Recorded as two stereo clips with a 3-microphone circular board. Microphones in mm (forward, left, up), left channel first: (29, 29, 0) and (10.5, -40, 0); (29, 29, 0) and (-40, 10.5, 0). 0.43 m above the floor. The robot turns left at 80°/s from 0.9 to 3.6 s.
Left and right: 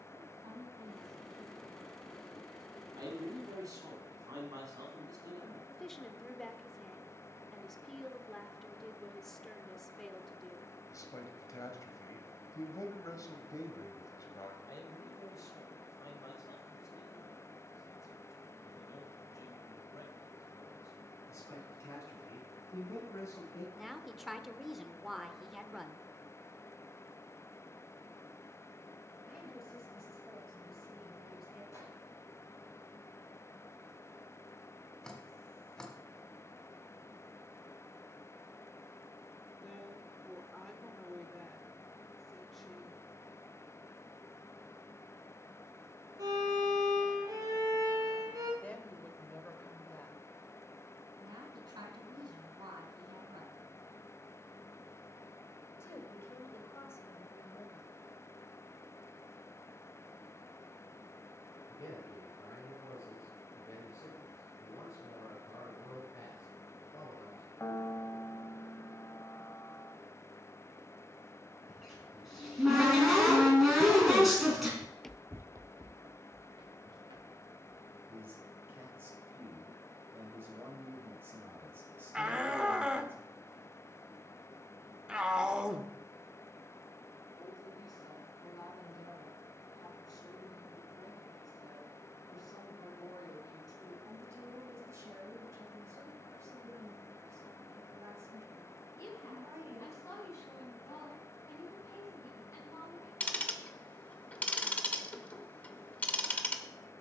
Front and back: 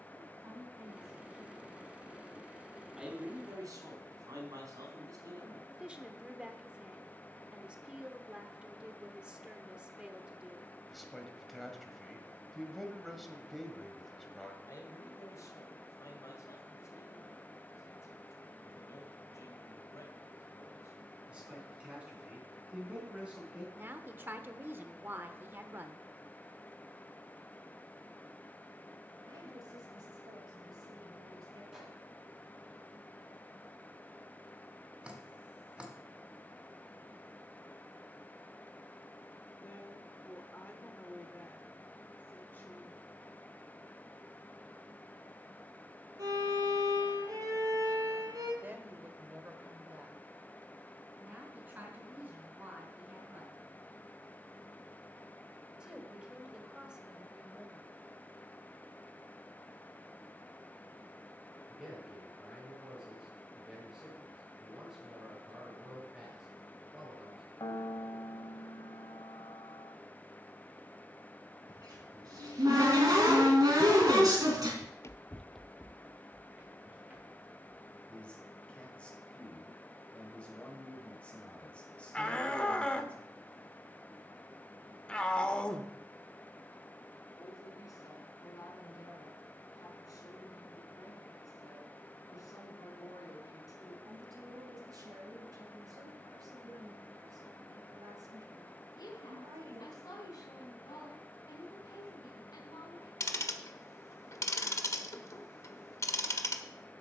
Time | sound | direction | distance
0.1 | a woman speaking | 120° right | 5 m
3.0 | a man speaking | 85° right | 3.5 m
5.7 | a woman speaking | 145° left | 0.9 m
10.9 | a man speaking | 105° left | 1.9 m
14.7 | a man speaking | 45° left | 2.0 m
21.3 | a man speaking | 120° left | 4 m
23.7 | a woman speaking | 165° left | 0.8 m
29.3 | a woman speaking | 165° left | 6.5 m
31.7 | a microwave | 115° left | 7.5 m
35.0 | dripping | 140° left | 1.5 m
39.6 | a woman speaking | 10° right | 1.2 m
46.2 | a violin | 135° right | 3 m
48.6 | a woman speaking | 140° left | 1.3 m
51.2 | a woman speaking | 100° right | 4 m
55.8 | a woman speaking | 120° left | 1.8 m
61.7 | a man speaking | 110° left | 6 m
67.6 | a piano | 20° left | 1.0 m
71.7 | a cupboard door | 165° left | 4.5 m
74.8 | running footsteps | 30° left | 0.6 m
78.1 | a man speaking | 55° right | 2 m
82.1 | a shout | 40° right | 1.2 m
87.4 | a woman speaking | 45° left | 4 m
94.0 | a woman speaking | 150° right | 2.5 m
99.0 | a woman speaking | 30° left | 3.5 m
103.2 | ticking | 15° left | 1.0 m